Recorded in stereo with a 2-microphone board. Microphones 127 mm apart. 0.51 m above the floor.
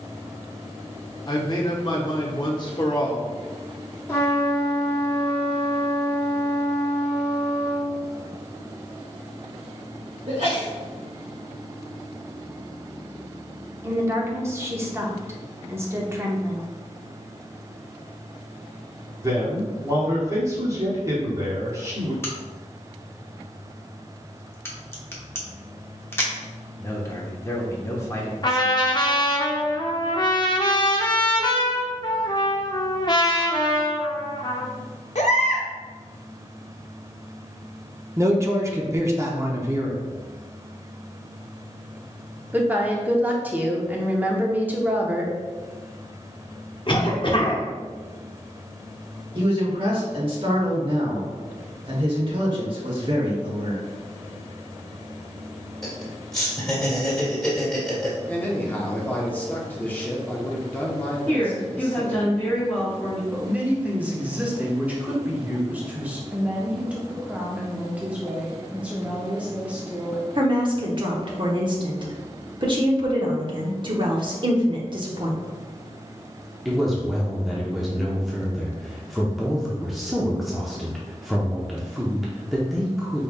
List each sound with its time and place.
1.3 s a man speaking: 35° left (ahead or behind), 0.9 m
4.1 s a trumpet: 20° left (ahead or behind), 1.4 m
10.3 s a sneeze: 50° right (ahead or behind), 1.4 m
13.8 s a woman speaking: 20° right (ahead or behind), 0.8 m
19.2 s a man speaking: 25° right (ahead or behind), 1.5 m
22.2 s a crack: 20° left (ahead or behind), 0.9 m
26.8 s a man speaking: 20° left (ahead or behind), 1.0 m
28.4 s a trumpet: 35° left (ahead or behind), 0.6 m
35.1 s a baby crying: 65° left (ahead or behind), 0.7 m
38.2 s a man speaking: 25° right (ahead or behind), 0.7 m
42.5 s a woman speaking: 15° right (ahead or behind), 0.7 m
46.9 s a cough: 40° left (ahead or behind), 0.9 m
49.4 s a man speaking: 45° right (ahead or behind), 1.5 m
55.8 s laughter: 5° left (ahead or behind), 1.8 m
58.3 s a man speaking: 10° left (ahead or behind), 0.7 m
61.3 s a woman speaking: 10° left (ahead or behind), 1.9 m
63.3 s a man speaking: 15° right (ahead or behind), 1.0 m
66.3 s a woman speaking: 10° right (ahead or behind), 0.6 m
70.4 s a woman speaking: 40° right (ahead or behind), 0.9 m
76.7 s a man speaking: centre (ahead or behind), 0.7 m